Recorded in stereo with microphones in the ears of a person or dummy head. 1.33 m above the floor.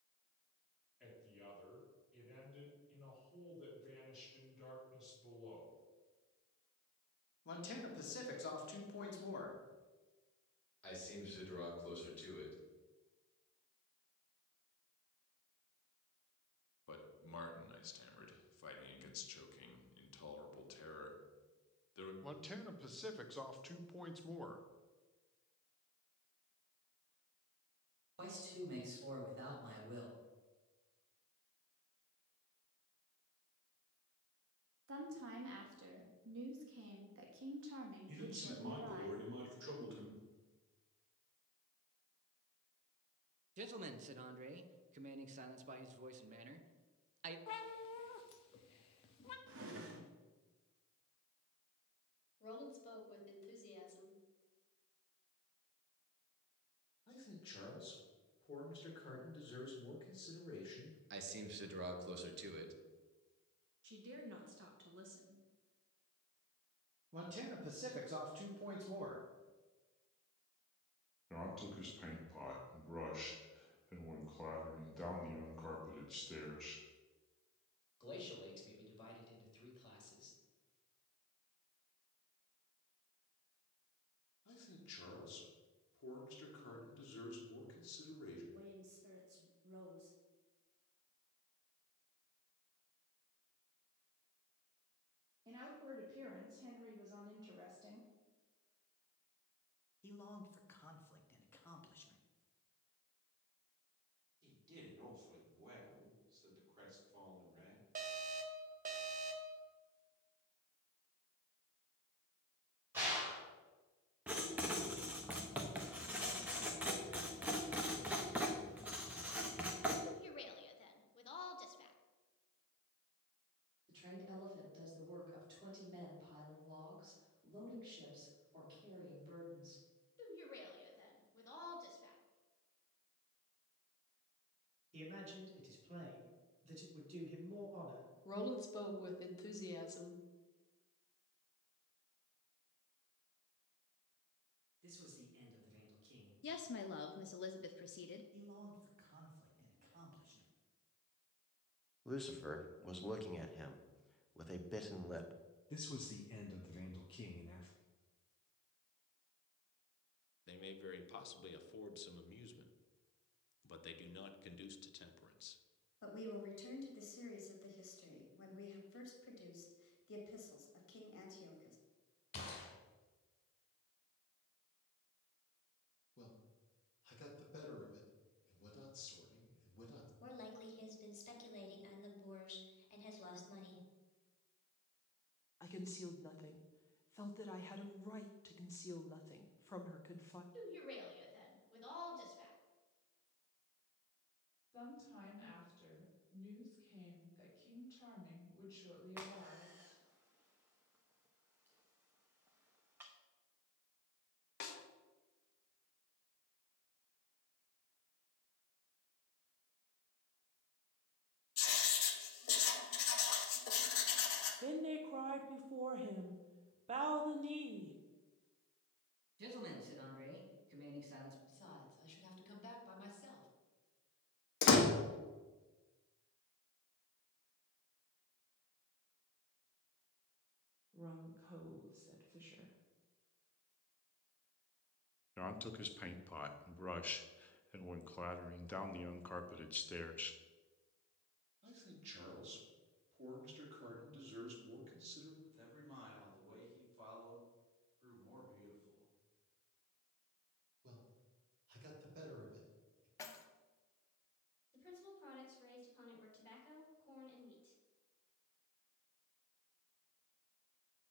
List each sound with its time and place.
1.0 s a man speaking: 5° right (ahead or behind), 3.5 m
7.5 s a man speaking: 55° left (ahead or behind), 1.8 m
10.8 s a man speaking: 10° left (ahead or behind), 3.5 m
16.9 s a man speaking: 75° left (ahead or behind), 1.4 m
22.2 s a man speaking: centre (ahead or behind), 0.8 m
28.2 s a man speaking: 50° right (ahead or behind), 2.5 m
34.9 s a woman speaking: 65° right (ahead or behind), 1.7 m
38.1 s a man speaking: 60° right (ahead or behind), 2 m
43.6 s a man speaking: 40° right (ahead or behind), 0.8 m
47.5 s a cat meowing: 30° left (ahead or behind), 0.6 m
49.5 s a drawer: 60° right (ahead or behind), 1.0 m
52.4 s a woman speaking: 35° left (ahead or behind), 2.5 m
57.1 s a man speaking: 30° left (ahead or behind), 1.7 m
61.1 s a man speaking: 60° right (ahead or behind), 1.2 m
63.8 s a woman speaking: 60° right (ahead or behind), 1.6 m
67.1 s a man speaking: 35° right (ahead or behind), 1.0 m
71.3 s a man speaking: centre (ahead or behind), 1.3 m
78.0 s a man speaking: 25° left (ahead or behind), 3 m
84.5 s a man speaking: 70° left (ahead or behind), 1.6 m
88.5 s a woman speaking: 50° right (ahead or behind), 1.1 m
95.5 s a woman speaking: 20° right (ahead or behind), 1.4 m
100.0 s a man speaking: 10° left (ahead or behind), 1.1 m
104.4 s a man speaking: 25° right (ahead or behind), 4 m
108.0 s an alarm: 40° right (ahead or behind), 0.7 m
112.9 s a gunshot: 10° right (ahead or behind), 4 m
114.3 s writing: 5° right (ahead or behind), 0.8 m
120.0 s a woman speaking: 30° left (ahead or behind), 1.2 m
123.9 s a woman speaking: 25° right (ahead or behind), 3.5 m
130.2 s a woman speaking: 20° left (ahead or behind), 2.5 m
134.9 s a man speaking: 35° right (ahead or behind), 4 m
138.2 s a woman speaking: 20° left (ahead or behind), 1.4 m
144.8 s a man speaking: 65° right (ahead or behind), 2 m
146.4 s a woman speaking: 50° left (ahead or behind), 0.5 m
148.3 s a man speaking: 45° right (ahead or behind), 2.5 m
152.1 s a man speaking: centre (ahead or behind), 0.7 m
155.7 s a man speaking: 25° left (ahead or behind), 0.8 m
160.5 s a man speaking: 55° left (ahead or behind), 0.9 m
166.0 s a woman speaking: 65° left (ahead or behind), 2.0 m
172.3 s a gunshot: 40° left (ahead or behind), 2.5 m
176.2 s a man speaking: 40° left (ahead or behind), 1.6 m
180.2 s a woman speaking: 45° left (ahead or behind), 2 m
185.6 s a woman speaking: 20° left (ahead or behind), 0.9 m
190.5 s a woman speaking: centre (ahead or behind), 4 m
194.7 s a woman speaking: 20° left (ahead or behind), 4.5 m
199.2 s a crack: 5° right (ahead or behind), 0.9 m
204.6 s a snare drum: 50° left (ahead or behind), 1.5 m
211.6 s writing: 70° left (ahead or behind), 1.4 m
214.6 s a woman speaking: 35° right (ahead or behind), 0.9 m
219.4 s a man speaking: 55° right (ahead or behind), 2.5 m
221.5 s a woman speaking: 40° left (ahead or behind), 2.5 m
224.6 s a door slam: 70° left (ahead or behind), 1.4 m
230.9 s a woman speaking: 15° right (ahead or behind), 1.1 m
235.4 s a man speaking: 10° left (ahead or behind), 0.7 m
241.6 s a man speaking: 40° right (ahead or behind), 2.5 m
245.4 s a man speaking: 35° right (ahead or behind), 3.5 m
250.8 s a man speaking: 50° right (ahead or behind), 2.5 m
253.2 s keys jangling: 20° left (ahead or behind), 0.9 m
254.7 s a woman speaking: 15° left (ahead or behind), 4 m